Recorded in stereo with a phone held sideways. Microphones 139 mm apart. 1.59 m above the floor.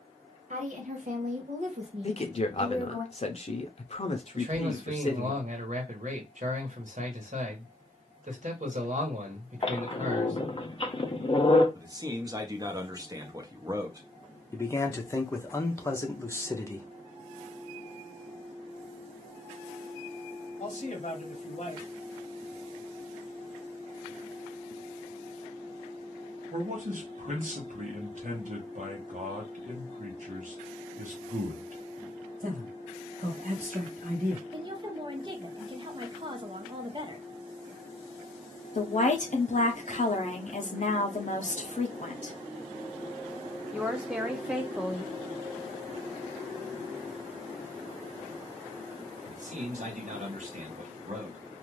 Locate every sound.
0.5 s a woman speaking: 65° right (ahead or behind), 1.1 m; by 3.0 s 20° right (ahead or behind), 1.0 m
2.0 s a man speaking: 50° left (ahead or behind), 0.6 m
4.3 s a man speaking: 65° right (ahead or behind), 1.2 m
9.6 s a squeak: 40° left (ahead or behind), 0.6 m
11.8 s a man speaking: 25° right (ahead or behind), 0.7 m
14.5 s a man speaking: 20° left (ahead or behind), 0.6 m
20.6 s a man speaking: 60° left (ahead or behind), 0.9 m
26.5 s a man speaking: 65° right (ahead or behind), 1.0 m
32.4 s a man speaking: 70° right (ahead or behind), 1.5 m
34.5 s a woman speaking: 35° right (ahead or behind), 0.7 m
38.8 s a woman speaking: 60° left (ahead or behind), 0.7 m
43.7 s a woman speaking: 5° right (ahead or behind), 0.6 m
49.2 s a man speaking: 65° right (ahead or behind), 1.3 m